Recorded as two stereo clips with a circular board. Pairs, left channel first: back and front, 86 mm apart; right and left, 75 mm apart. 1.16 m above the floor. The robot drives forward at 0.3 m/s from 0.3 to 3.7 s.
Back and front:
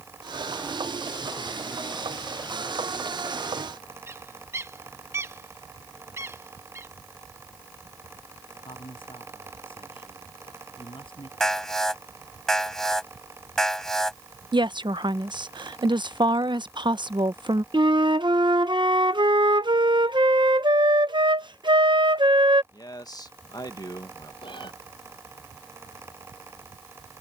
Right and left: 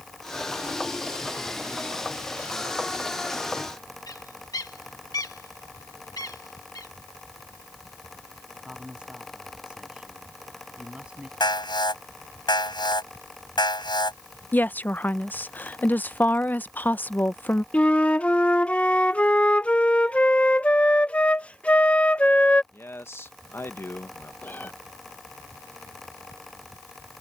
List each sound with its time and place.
4.1 s a bird: 55° right
8.7 s a man speaking: 165° left
11.4 s an alarm: 95° right
14.5 s a woman speaking: 25° right
17.7 s a flute: 20° right
22.7 s a man speaking: 140° right
24.4 s a cat meowing: 155° right